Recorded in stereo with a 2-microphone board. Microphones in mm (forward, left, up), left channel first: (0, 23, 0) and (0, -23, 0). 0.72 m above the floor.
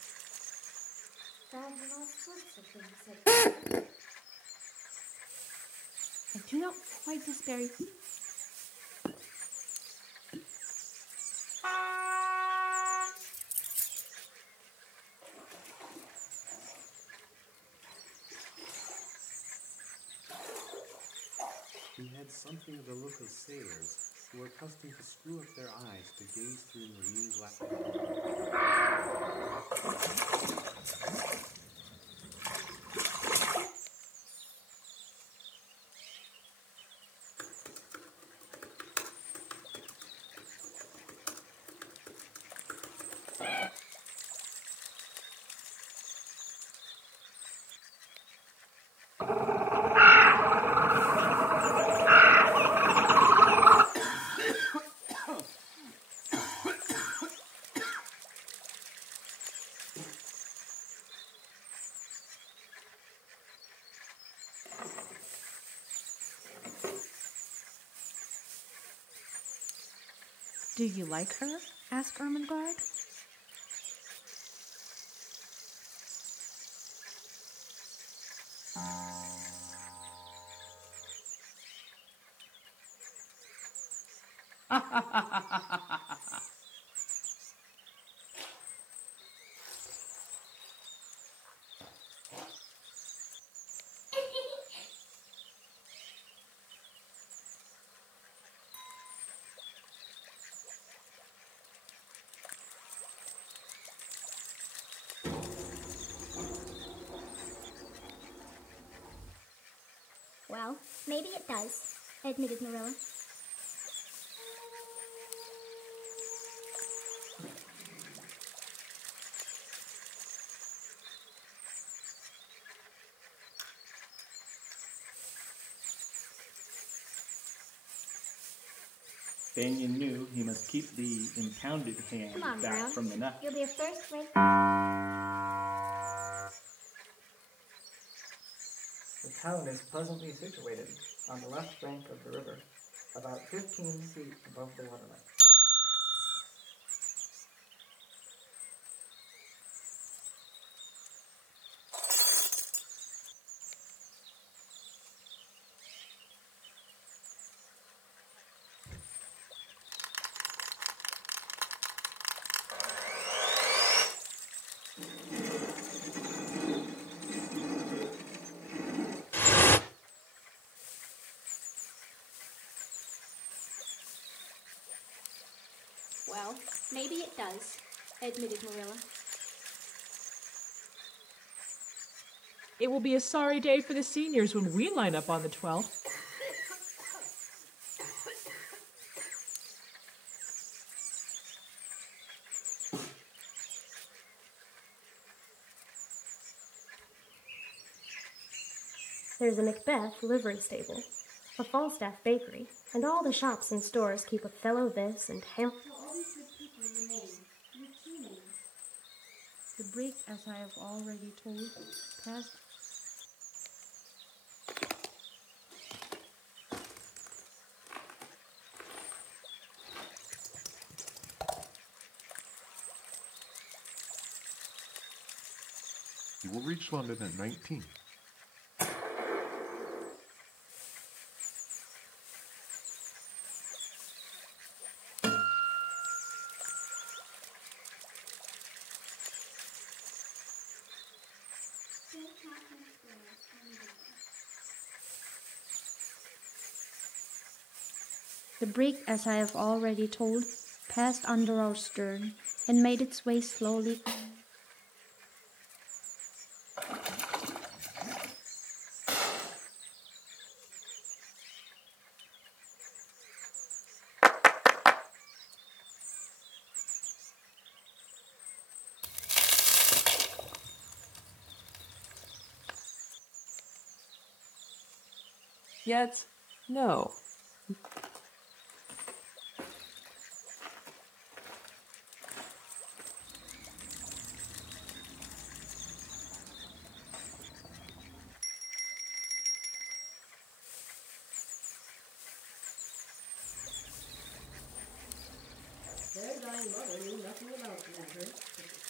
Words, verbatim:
Do not quite despair. He had something of the look of sailors who were accustomed to screw up their eyes to gaze through marine glass. Do you like her? Asked Ermengarde. Well, maybe it does, admitted Marilla. Banyan knew he must keep the impounded hand Come on, back Brown. From the nut. You'll be a first-rate... The town is pleasantly situated on the left bank of the river, about fifteen feet above the waterline. Well, maybe it does, admitted Marilla. It will be a sorry day for the seniors when we line up on the twelfth. There's a Macbeth livery stable, a Falstaff bakery, and all the shops and stores keep Othello this and Ham... The break, as I have already told, passed. You will reach London at nineteen. The brig, as I have already told, passed under our stern and made its way slowly. Yet, no. There's thy mother knew nothing about matters, but the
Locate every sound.
1.5 s a woman speaking: 20° right (ahead or behind), 2.5 m
3.3 s a drill: 45° left (ahead or behind), 0.7 m
6.3 s a woman speaking: 15° right (ahead or behind), 0.7 m
7.8 s a pop: 35° right (ahead or behind), 1.2 m
11.6 s a trumpet: 50° right (ahead or behind), 4.5 m
13.2 s a dropped coin: 5° left (ahead or behind), 1.4 m
15.2 s a splash: 5° right (ahead or behind), 9.5 m
22.0 s a man speaking: 70° right (ahead or behind), 1.5 m
27.6 s a bird: 60° right (ahead or behind), 2.5 m
29.7 s a splash: 75° right (ahead or behind), 1.1 m
34.3 s cutlery clinking: 70° right (ahead or behind), 6.5 m
37.4 s typing on a keyboard: 25° left (ahead or behind), 2 m
43.4 s a cat meowing: 30° left (ahead or behind), 0.6 m
49.2 s a bird: 50° right (ahead or behind), 1.0 m
53.9 s a cough: centre (ahead or behind), 1.4 m
60.0 s a snare drum: 5° right (ahead or behind), 8.5 m
64.7 s a drawer: 60° right (ahead or behind), 2 m
70.8 s a woman speaking: 25° right (ahead or behind), 0.6 m
74.3 s frying: 15° right (ahead or behind), 3 m
78.8 s a piano: 25° right (ahead or behind), 7.5 m
84.7 s laughter: 40° left (ahead or behind), 1.1 m
88.3 s a zipper: 30° left (ahead or behind), 9 m
94.1 s a giggle: 20° left (ahead or behind), 7.5 m
98.7 s a clink: centre (ahead or behind), 5 m
105.2 s a sliding door: 75° right (ahead or behind), 6.5 m
110.5 s a woman speaking: 35° left (ahead or behind), 0.7 m
114.4 s a flute: 45° right (ahead or behind), 1.6 m
117.4 s a sliding door: 40° right (ahead or behind), 6 m
123.6 s a crack: 80° right, 4.5 m
129.6 s a man speaking: 50° right (ahead or behind), 1.4 m
132.3 s a woman speaking: 20° left (ahead or behind), 1.0 m
134.3 s a piano: 65° right (ahead or behind), 1.2 m
139.2 s a man speaking: 55° right (ahead or behind), 2.5 m
145.4 s a bell: 15° right (ahead or behind), 1.1 m
151.9 s breaking glass: 60° right (ahead or behind), 0.7 m
158.9 s ticking: 55° right (ahead or behind), 0.7 m
162.7 s sawing: 70° right (ahead or behind), 3 m
165.0 s crushing: 75° right (ahead or behind), 7 m
169.3 s dripping: 45° left (ahead or behind), 0.6 m
176.3 s a woman speaking: 10° left (ahead or behind), 1.5 m
182.8 s a woman speaking: 15° right (ahead or behind), 0.5 m
186.0 s a cough: 30° right (ahead or behind), 2.5 m
192.9 s a snare drum: 75° right (ahead or behind), 4.5 m
197.0 s a bird: 5° left (ahead or behind), 4.5 m
199.4 s a woman speaking: 35° left (ahead or behind), 0.7 m
205.8 s a woman speaking: 10° right (ahead or behind), 9.5 m
209.8 s a woman speaking: 5° right (ahead or behind), 0.7 m
211.6 s a doorbell: 10° left (ahead or behind), 5.5 m
214.7 s footsteps: 25° left (ahead or behind), 0.7 m; by 220.1 s centre (ahead or behind), 5.5 m
220.2 s scissors: 10° right (ahead or behind), 1.9 m
226.4 s a man speaking: 30° right (ahead or behind), 0.7 m
228.8 s a gunshot: 45° right (ahead or behind), 4 m
235.2 s a guitar: 30° right (ahead or behind), 2.5 m
242.1 s a woman speaking: 5° right (ahead or behind), 8.5 m
248.6 s a woman speaking: 10° left (ahead or behind), 0.5 m
254.1 s a snare drum: 25° left (ahead or behind), 0.8 m
256.8 s a splash: 25° right (ahead or behind), 1.3 m
259.1 s a gunshot: 30° right (ahead or behind), 4 m
264.2 s a clap: 10° right (ahead or behind), 0.7 m
269.0 s a crack: 10° right (ahead or behind), 1.2 m
275.9 s a woman speaking: 40° left (ahead or behind), 0.5 m
277.8 s footsteps: 70° right (ahead or behind), 2.5 m; by 283.1 s 85° right, 6.5 m
283.2 s footsteps: 70° right (ahead or behind), 4 m; by 288.3 s 35° right (ahead or behind), 7 m
288.4 s a bell: 5° left (ahead or behind), 0.9 m
293.4 s footsteps: centre (ahead or behind), 10 m; by 296.0 s 5° right (ahead or behind), 11 m
296.1 s a woman speaking: 15° right (ahead or behind), 8.5 m